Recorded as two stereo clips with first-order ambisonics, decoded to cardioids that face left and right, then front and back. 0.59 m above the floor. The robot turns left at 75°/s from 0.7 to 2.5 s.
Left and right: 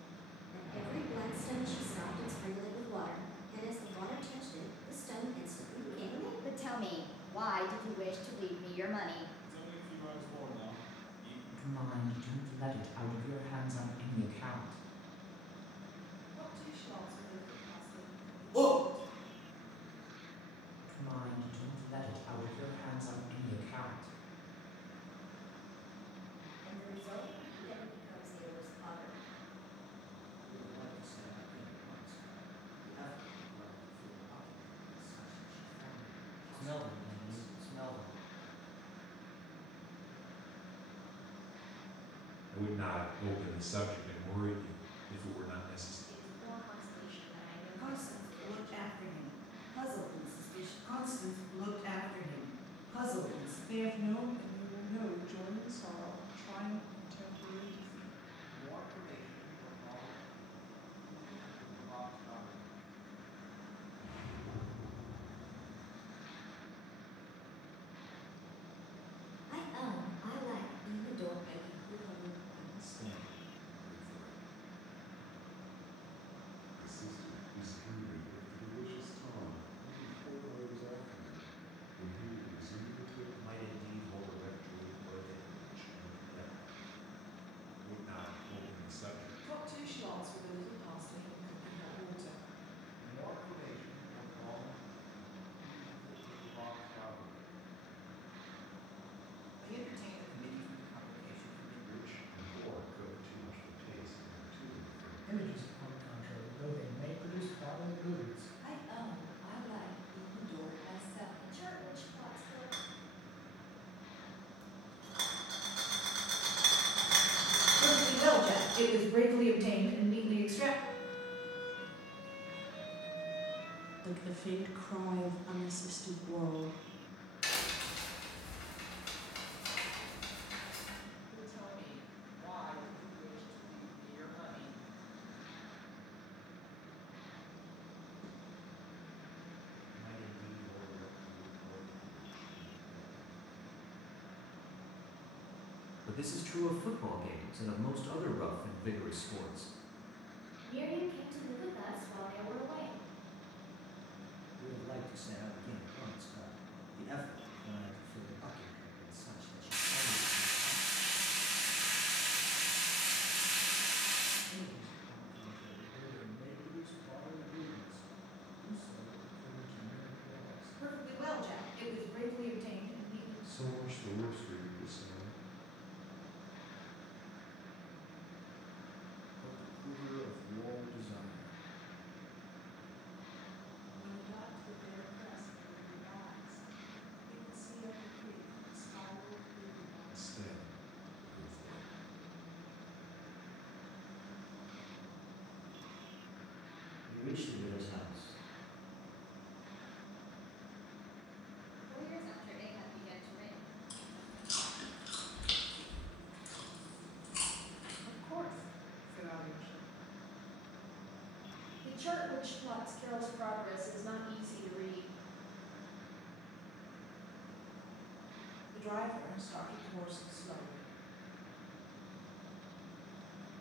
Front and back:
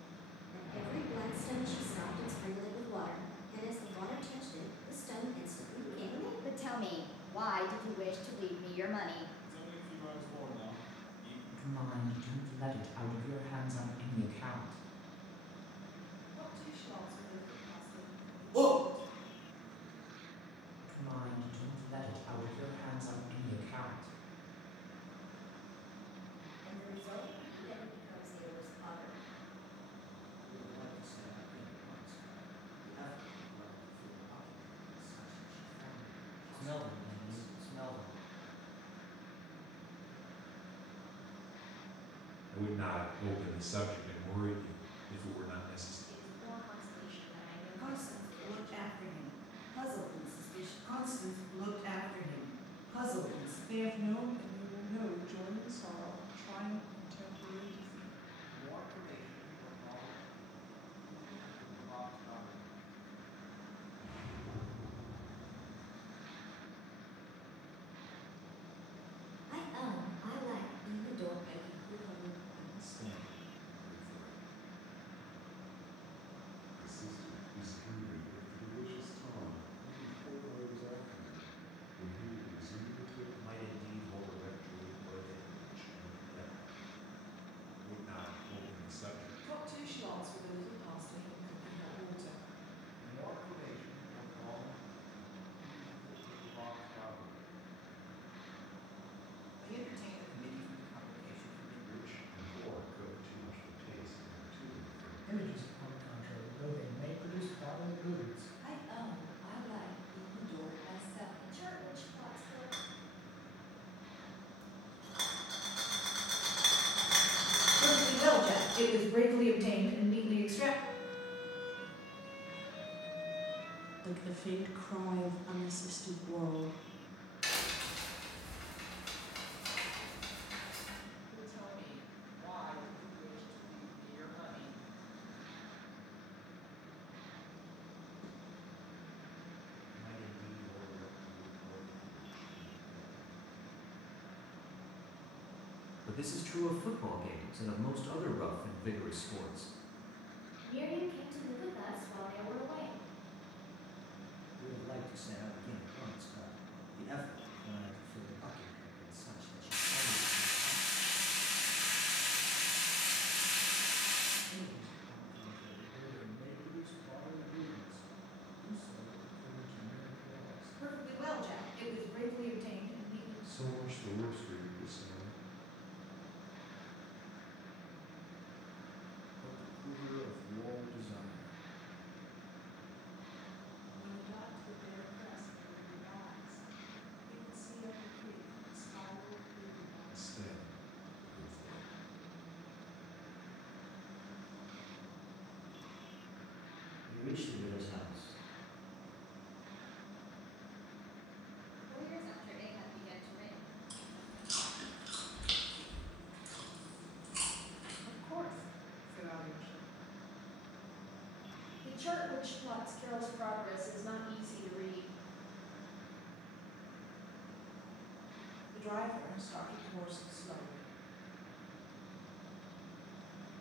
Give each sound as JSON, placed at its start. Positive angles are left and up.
{"t": 0.5, "sound": "a woman speaking", "azimuth_deg": 100, "distance_m": 1.6}
{"t": 6.4, "sound": "a woman speaking", "azimuth_deg": 30, "distance_m": 0.6}
{"t": 9.4, "sound": "a man speaking", "azimuth_deg": -65, "distance_m": 0.9}
{"t": 11.5, "sound": "a woman speaking", "azimuth_deg": 70, "distance_m": 0.8}
{"t": 16.4, "sound": "a woman speaking", "azimuth_deg": -20, "distance_m": 1.2}
{"t": 18.5, "sound": "a shout", "azimuth_deg": -170, "distance_m": 1.6}
{"t": 20.8, "sound": "a woman speaking", "azimuth_deg": 150, "distance_m": 1.6}
{"t": 26.6, "sound": "a woman speaking", "azimuth_deg": -160, "distance_m": 2.0}
{"t": 30.5, "sound": "a man speaking", "azimuth_deg": -175, "distance_m": 1.9}
{"t": 36.5, "sound": "a man speaking", "azimuth_deg": -135, "distance_m": 1.9}
{"t": 42.5, "sound": "a man speaking", "azimuth_deg": -145, "distance_m": 0.7}
{"t": 46.1, "sound": "a woman speaking", "azimuth_deg": -125, "distance_m": 1.7}
{"t": 47.8, "sound": "a woman speaking", "azimuth_deg": -120, "distance_m": 0.9}
{"t": 50.8, "sound": "a woman speaking", "azimuth_deg": 165, "distance_m": 1.9}
{"t": 53.7, "sound": "a woman speaking", "azimuth_deg": 140, "distance_m": 0.7}
{"t": 58.5, "sound": "a man speaking", "azimuth_deg": -20, "distance_m": 0.9}
{"t": 64.0, "sound": "a whoosh", "azimuth_deg": 85, "distance_m": 0.5}
{"t": 69.5, "sound": "a woman speaking", "azimuth_deg": 140, "distance_m": 1.5}
{"t": 71.4, "sound": "a woman speaking", "azimuth_deg": 130, "distance_m": 1.7}
{"t": 72.7, "sound": "a man speaking", "azimuth_deg": -165, "distance_m": 0.6}
{"t": 76.8, "sound": "a man speaking", "azimuth_deg": -115, "distance_m": 1.0}
{"t": 83.3, "sound": "a man speaking", "azimuth_deg": -85, "distance_m": 0.8}
{"t": 87.8, "sound": "a man speaking", "azimuth_deg": -105, "distance_m": 0.7}
{"t": 89.4, "sound": "a woman speaking", "azimuth_deg": -165, "distance_m": 0.9}
{"t": 93.0, "sound": "a man speaking", "azimuth_deg": 65, "distance_m": 1.2}
{"t": 99.6, "sound": "a man speaking", "azimuth_deg": -100, "distance_m": 1.0}
{"t": 101.9, "sound": "a man speaking", "azimuth_deg": -100, "distance_m": 1.9}
{"t": 105.3, "sound": "a man speaking", "azimuth_deg": -135, "distance_m": 2.0}
{"t": 108.6, "sound": "a woman speaking", "azimuth_deg": 110, "distance_m": 1.5}
{"t": 111.4, "sound": "a woman speaking", "azimuth_deg": 155, "distance_m": 1.7}
{"t": 112.7, "sound": "a rattle", "azimuth_deg": -115, "distance_m": 0.7}
{"t": 117.8, "sound": "a woman speaking", "azimuth_deg": -85, "distance_m": 1.2}
{"t": 120.8, "sound": "a violin", "azimuth_deg": -80, "distance_m": 1.3}
{"t": 124.0, "sound": "a woman speaking", "azimuth_deg": -135, "distance_m": 0.5}
{"t": 127.4, "sound": "a crack", "azimuth_deg": 80, "distance_m": 1.0}
{"t": 131.3, "sound": "a woman speaking", "azimuth_deg": 180, "distance_m": 0.9}
{"t": 138.2, "sound": "footsteps", "azimuth_deg": -30, "distance_m": 0.9}
{"t": 139.9, "sound": "a man speaking", "azimuth_deg": -130, "distance_m": 1.5}
{"t": 146.1, "sound": "a man speaking", "azimuth_deg": 55, "distance_m": 0.8}
{"t": 150.6, "sound": "a woman speaking", "azimuth_deg": -55, "distance_m": 1.5}
{"t": 154.6, "sound": "a man speaking", "azimuth_deg": -130, "distance_m": 0.6}
{"t": 159.7, "sound": "frying", "azimuth_deg": -50, "distance_m": 1.2}
{"t": 164.5, "sound": "a man speaking", "azimuth_deg": 160, "distance_m": 0.7}
{"t": 170.8, "sound": "a woman speaking", "azimuth_deg": -115, "distance_m": 1.4}
{"t": 173.4, "sound": "a man speaking", "azimuth_deg": 140, "distance_m": 0.8}
{"t": 179.4, "sound": "a man speaking", "azimuth_deg": 145, "distance_m": 0.7}
{"t": 184.0, "sound": "a woman speaking", "azimuth_deg": -15, "distance_m": 1.2}
{"t": 190.1, "sound": "a man speaking", "azimuth_deg": -85, "distance_m": 0.7}
{"t": 197.1, "sound": "a man speaking", "azimuth_deg": -110, "distance_m": 2.0}
{"t": 201.9, "sound": "a woman speaking", "azimuth_deg": 155, "distance_m": 1.4}
{"t": 203.9, "sound": "chewing", "azimuth_deg": 120, "distance_m": 0.8}
{"t": 208.1, "sound": "a woman speaking", "azimuth_deg": -120, "distance_m": 0.6}
{"t": 211.8, "sound": "a woman speaking", "azimuth_deg": -85, "distance_m": 0.8}
{"t": 218.7, "sound": "a woman speaking", "azimuth_deg": -110, "distance_m": 1.4}